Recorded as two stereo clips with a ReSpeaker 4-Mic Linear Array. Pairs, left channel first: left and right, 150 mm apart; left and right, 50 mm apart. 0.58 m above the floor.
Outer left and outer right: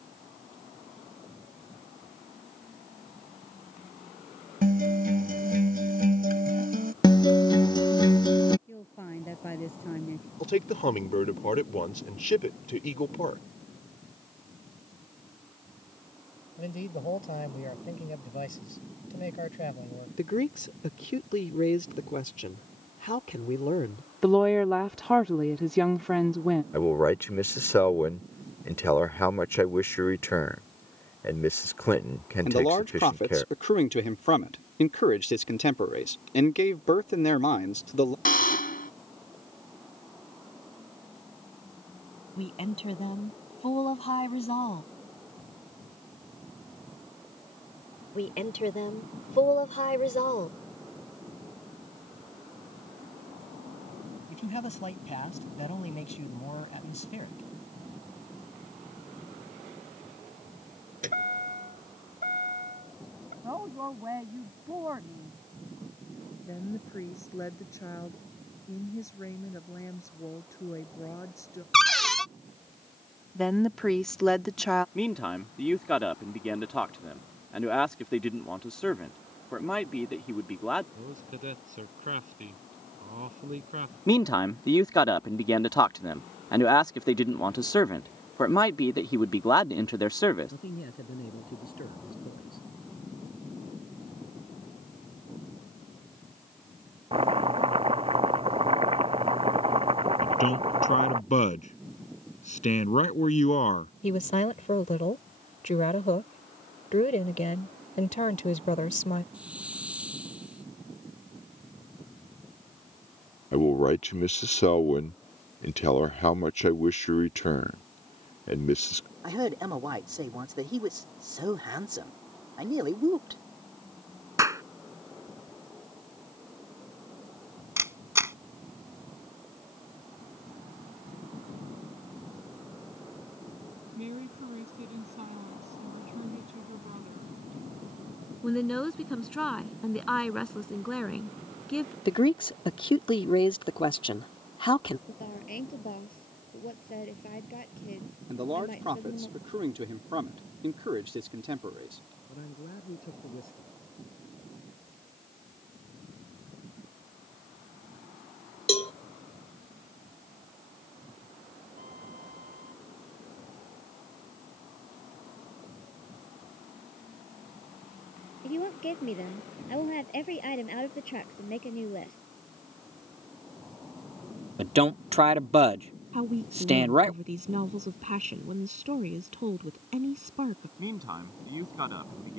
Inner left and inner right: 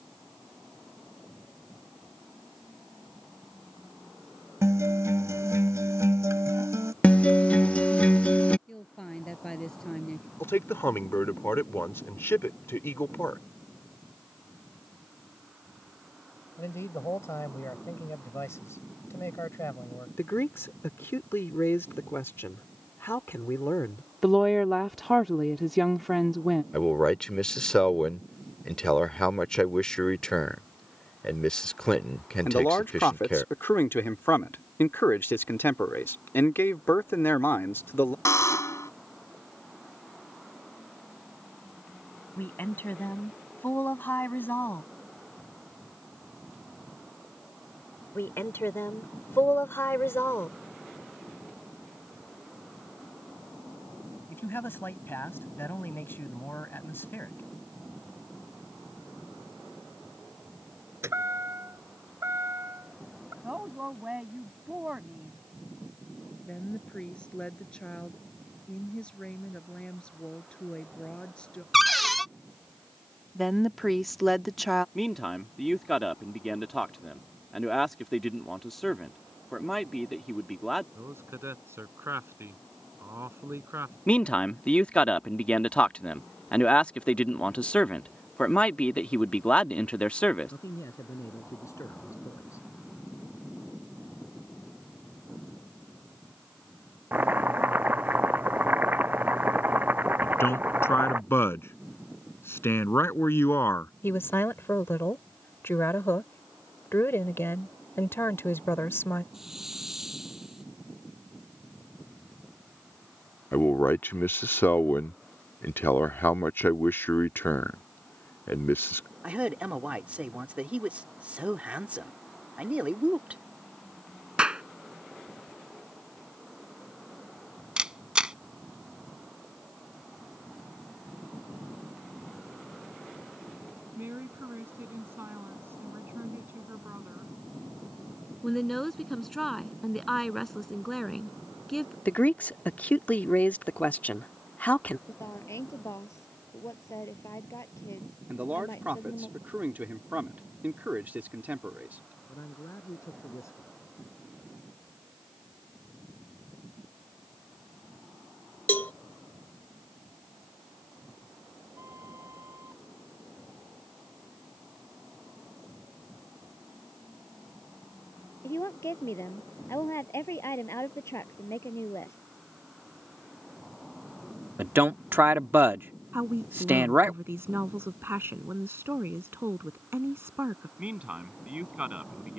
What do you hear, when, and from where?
4.6 s a guitar: 70° right (ahead or behind)
7.0 s a guitar: 30° left (ahead or behind)
8.7 s a woman speaking: 15° left (ahead or behind)
10.4 s a man speaking: 55° left (ahead or behind)
16.6 s a man speaking: 65° left (ahead or behind)
20.2 s a man speaking: 55° left (ahead or behind)
24.2 s a woman speaking: centre (ahead or behind)
26.7 s a man speaking: 15° left (ahead or behind)
32.5 s a man speaking: 50° left (ahead or behind)
38.2 s a buzzer: 70° left (ahead or behind)
42.4 s a woman speaking: 45° left (ahead or behind)
48.1 s a woman speaking: 55° left (ahead or behind)
54.3 s a man speaking: 50° left (ahead or behind)
61.0 s a chime: 60° right (ahead or behind)
63.4 s a woman speaking: 20° right (ahead or behind)
66.4 s a woman speaking: 20° left (ahead or behind)
71.7 s a cupboard door: centre (ahead or behind)
73.3 s a woman speaking: 5° left (ahead or behind)
75.0 s a man speaking: 5° left (ahead or behind)
81.0 s a man speaking: 55° right (ahead or behind)
84.1 s a man speaking: 25° left (ahead or behind)
90.5 s a man speaking: 80° left
97.1 s chopping: 40° right (ahead or behind)
100.2 s a man speaking: 55° left (ahead or behind)
104.0 s a woman speaking: 55° left (ahead or behind)
109.3 s a hiss: 10° right (ahead or behind)
113.5 s a man speaking: 50° left (ahead or behind)
119.2 s a man speaking: 25° right (ahead or behind)
124.4 s a clap: 20° right (ahead or behind)
127.8 s a camera shutter: 15° right (ahead or behind)
133.9 s a woman speaking: 50° right (ahead or behind)
138.4 s a woman speaking: 5° left (ahead or behind)
142.1 s a man speaking: 35° left (ahead or behind)
145.1 s a woman speaking: 75° left (ahead or behind)
148.3 s a man speaking: 35° right (ahead or behind)
152.3 s a man speaking: 80° left
158.7 s a cowbell: 40° left (ahead or behind)
161.8 s a flute: 70° right (ahead or behind)
168.4 s a woman speaking: 65° left (ahead or behind)
174.6 s a man speaking: 45° right (ahead or behind)
176.1 s a woman speaking: 50° right (ahead or behind)
180.8 s a man speaking: 25° right (ahead or behind)